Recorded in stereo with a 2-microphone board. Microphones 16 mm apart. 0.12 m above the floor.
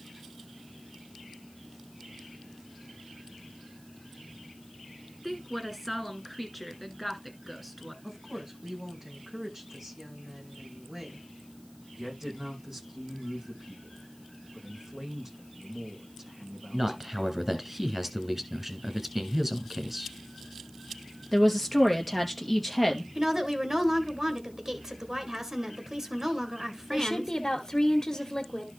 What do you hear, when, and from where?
5.2 s a woman speaking: 5° right (ahead or behind), 1.6 m
8.0 s a woman speaking: 30° right (ahead or behind), 7 m
12.0 s a man speaking: 30° right (ahead or behind), 7 m
16.7 s a man speaking: 15° right (ahead or behind), 1.4 m
21.3 s a woman speaking: 5° right (ahead or behind), 2.5 m
23.1 s a woman speaking: 35° right (ahead or behind), 1.9 m
26.9 s a woman speaking: 40° left (ahead or behind), 2 m